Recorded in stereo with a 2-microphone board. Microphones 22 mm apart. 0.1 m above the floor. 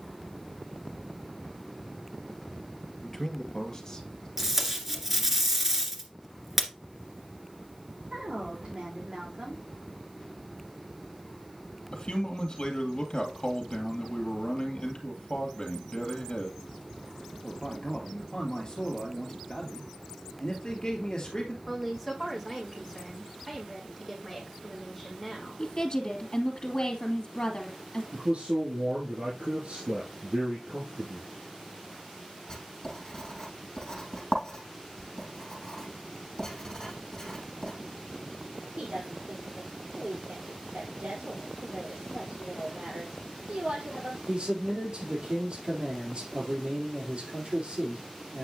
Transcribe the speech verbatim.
Between the posts. Oh, commanded Malcolm. A few moments later, the lookout called down that we were running into a fog bank dead ahead. Oh, by God, and upon my soul, I want it badly. And if they gave me a scrape... Only, so far as I am concerned, I am ready to give my explanation now. He fidgeted and looked away from his brother. It was so warm that I could have slept very comfortably. He doesn't think that we can expect gentlemen to know such little matters. He ought to have a... He submitted to the king's commands of remaining at his country seat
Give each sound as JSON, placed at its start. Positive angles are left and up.
{"t": 3.0, "sound": "a man speaking", "side_deg": 10, "distance_m": 1.6}
{"t": 4.4, "sound": "tape being pulled", "side_deg": -15, "distance_m": 1.7}
{"t": 8.1, "sound": "a woman speaking", "side_deg": -55, "distance_m": 5.5}
{"t": 11.9, "sound": "a man speaking", "side_deg": 45, "distance_m": 2.0}
{"t": 17.4, "sound": "a man speaking", "side_deg": 35, "distance_m": 1.9}
{"t": 21.7, "sound": "a woman speaking", "side_deg": -10, "distance_m": 4.5}
{"t": 25.6, "sound": "a woman speaking", "side_deg": 40, "distance_m": 2.5}
{"t": 28.1, "sound": "a man speaking", "side_deg": -70, "distance_m": 3.0}
{"t": 32.5, "sound": "writing", "side_deg": 25, "distance_m": 3.5}
{"t": 38.8, "sound": "a woman speaking", "side_deg": -75, "distance_m": 4.5}
{"t": 44.3, "sound": "a man speaking", "side_deg": -50, "distance_m": 3.5}